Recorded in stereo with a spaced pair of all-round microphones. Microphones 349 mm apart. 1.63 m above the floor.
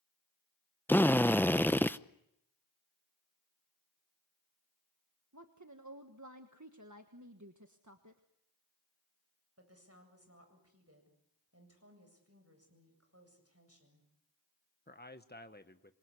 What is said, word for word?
What can an old blind creature like me do to stop it? But the sound was not repeated, and Tonia's fingers needed close attention. Her eyes dilated with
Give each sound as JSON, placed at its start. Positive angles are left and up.
{"t": 0.9, "sound": "a drill", "side_deg": 5, "distance_m": 0.6}
{"t": 5.3, "sound": "a woman speaking", "side_deg": -55, "distance_m": 1.6}
{"t": 9.6, "sound": "a woman speaking", "side_deg": -40, "distance_m": 8.0}
{"t": 14.9, "sound": "a man speaking", "side_deg": 25, "distance_m": 1.3}